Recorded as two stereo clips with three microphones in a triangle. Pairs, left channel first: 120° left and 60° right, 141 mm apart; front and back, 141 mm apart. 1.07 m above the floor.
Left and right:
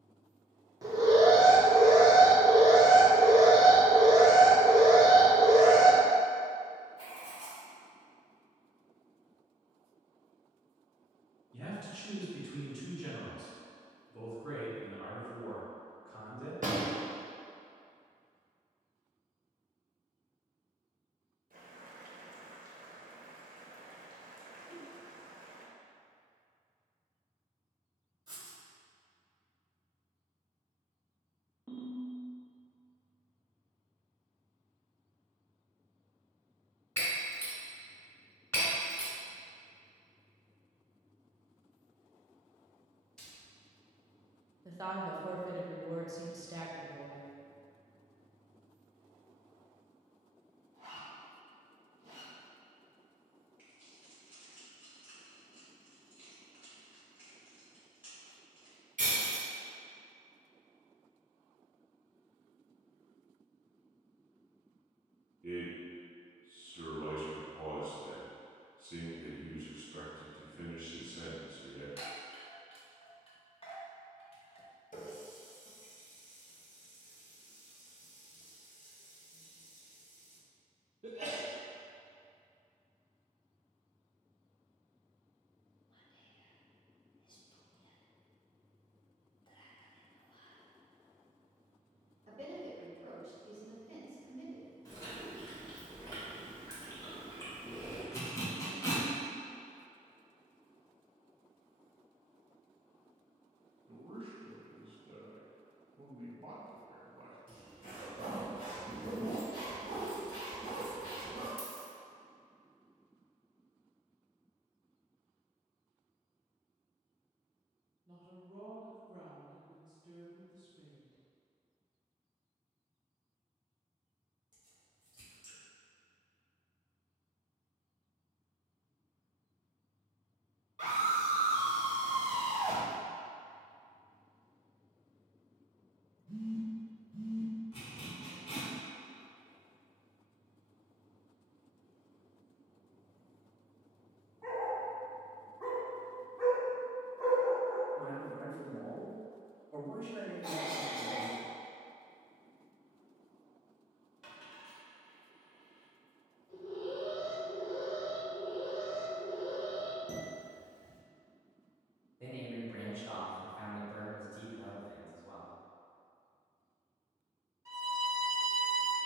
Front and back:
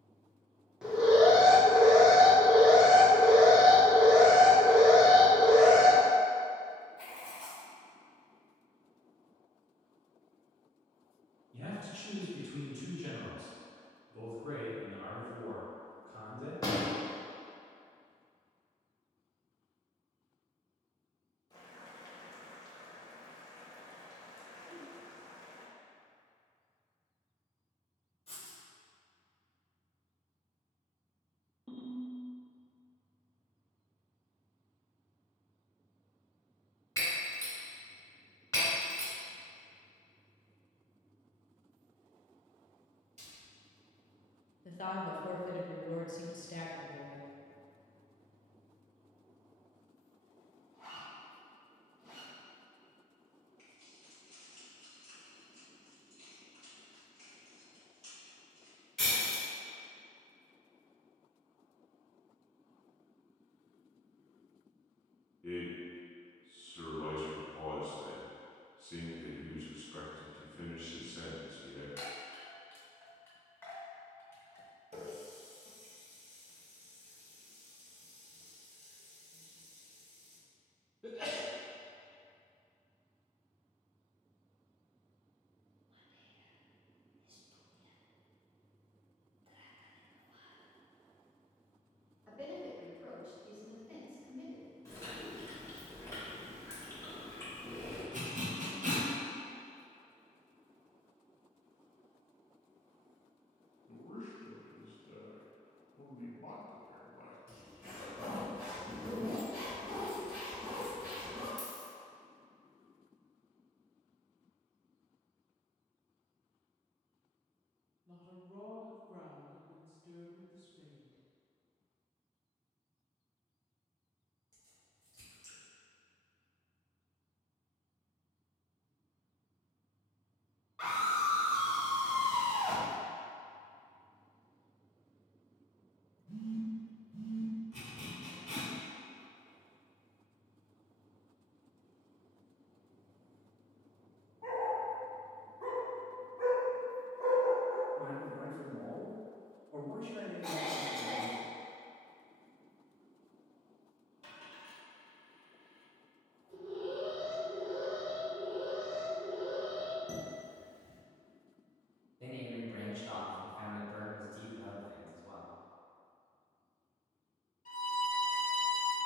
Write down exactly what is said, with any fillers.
You have to choose between two generals, both great in the art of war, Conde The thought of a forfeited reward seemed staggering to me. It, Sir Lyster paused then, seeing that he was expected to finish his sentence again. Not a rod of ground had been stirred with the spade. Or why should I make myself? Then Avery branched off and found that Bert was deep in other things as well.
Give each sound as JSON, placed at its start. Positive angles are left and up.
{"t": 0.8, "sound": "an alarm", "azimuth_deg": -100, "distance_m": 0.8}
{"t": 7.0, "sound": "writing", "azimuth_deg": 95, "distance_m": 1.0}
{"t": 11.5, "sound": "a man speaking", "azimuth_deg": -155, "distance_m": 1.0}
{"t": 16.6, "sound": "a door slam", "azimuth_deg": -60, "distance_m": 0.7}
{"t": 21.5, "sound": "boiling", "azimuth_deg": -60, "distance_m": 0.6}
{"t": 24.7, "sound": "a whoosh", "azimuth_deg": -105, "distance_m": 1.7}
{"t": 28.3, "sound": "writing", "azimuth_deg": -15, "distance_m": 0.6}
{"t": 31.7, "sound": "a ringtone", "azimuth_deg": -135, "distance_m": 0.9}
{"t": 37.0, "sound": "breaking glass", "azimuth_deg": 55, "distance_m": 1.2}
{"t": 43.2, "sound": "a splash", "azimuth_deg": -155, "distance_m": 0.9}
{"t": 44.6, "sound": "a woman speaking", "azimuth_deg": 0, "distance_m": 0.6}
{"t": 50.7, "sound": "a zipper", "azimuth_deg": -95, "distance_m": 1.4}
{"t": 53.6, "sound": "keys jangling", "azimuth_deg": -140, "distance_m": 1.7}
{"t": 59.0, "sound": "breaking glass", "azimuth_deg": -85, "distance_m": 0.8}
{"t": 65.4, "sound": "a man speaking", "azimuth_deg": -85, "distance_m": 1.2}
{"t": 72.0, "sound": "a chime", "azimuth_deg": 75, "distance_m": 0.8}
{"t": 74.9, "sound": "a running tap", "azimuth_deg": 140, "distance_m": 0.7}
{"t": 81.0, "sound": "a sneeze", "azimuth_deg": -95, "distance_m": 0.7}
{"t": 85.9, "sound": "whispering", "azimuth_deg": 160, "distance_m": 0.6}
{"t": 92.3, "sound": "a woman speaking", "azimuth_deg": -100, "distance_m": 1.2}
{"t": 94.8, "sound": "chewing", "azimuth_deg": 65, "distance_m": 1.0}
{"t": 98.1, "sound": "a zipper", "azimuth_deg": -170, "distance_m": 0.6}
{"t": 103.9, "sound": "a man speaking", "azimuth_deg": -15, "distance_m": 0.7}
{"t": 107.5, "sound": "a zipper", "azimuth_deg": -115, "distance_m": 1.8}
{"t": 111.6, "sound": "a dropped coin", "azimuth_deg": -85, "distance_m": 0.7}
{"t": 118.1, "sound": "a woman speaking", "azimuth_deg": -110, "distance_m": 0.7}
{"t": 124.5, "sound": "a crack", "azimuth_deg": -120, "distance_m": 1.3}
{"t": 130.8, "sound": "a scream", "azimuth_deg": -95, "distance_m": 1.6}
{"t": 136.3, "sound": "a phone buzzing", "azimuth_deg": -110, "distance_m": 1.7}
{"t": 137.7, "sound": "a zipper", "azimuth_deg": 160, "distance_m": 1.0}
{"t": 144.4, "sound": "a dog barking", "azimuth_deg": -150, "distance_m": 1.2}
{"t": 148.0, "sound": "a man speaking", "azimuth_deg": -135, "distance_m": 1.1}
{"t": 150.4, "sound": "a cough", "azimuth_deg": 85, "distance_m": 0.7}
{"t": 154.2, "sound": "a dropped coin", "azimuth_deg": -150, "distance_m": 1.3}
{"t": 156.5, "sound": "an alarm", "azimuth_deg": 145, "distance_m": 0.9}
{"t": 160.1, "sound": "dishes clattering", "azimuth_deg": -90, "distance_m": 1.1}
{"t": 162.2, "sound": "a man speaking", "azimuth_deg": -135, "distance_m": 1.8}
{"t": 167.7, "sound": "a violin", "azimuth_deg": 5, "distance_m": 0.6}